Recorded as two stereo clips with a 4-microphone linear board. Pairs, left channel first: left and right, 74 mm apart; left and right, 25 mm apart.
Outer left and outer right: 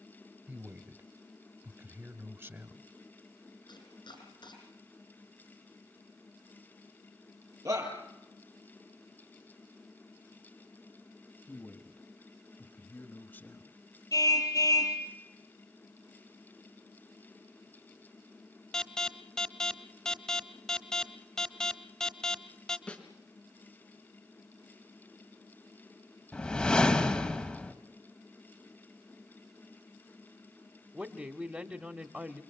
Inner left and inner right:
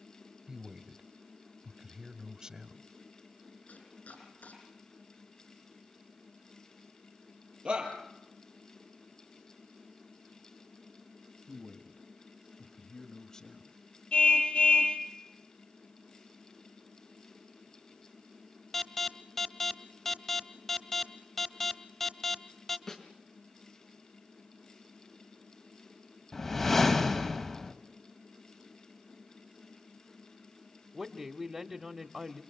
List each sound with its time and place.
0.5 s a man speaking: 30° right (ahead or behind), 1.3 m
3.7 s chopping: 80° left, 6 m
7.7 s a shout: 50° right (ahead or behind), 6.5 m
11.5 s a man speaking: 25° left (ahead or behind), 1.4 m
14.1 s a car horn: 50° left (ahead or behind), 4.5 m
18.7 s an alarm: 10° left (ahead or behind), 1.1 m
22.9 s a snare drum: 15° left (ahead or behind), 3.5 m
26.3 s a whoosh: 10° left (ahead or behind), 1.9 m
30.9 s a woman speaking: 20° right (ahead or behind), 1.2 m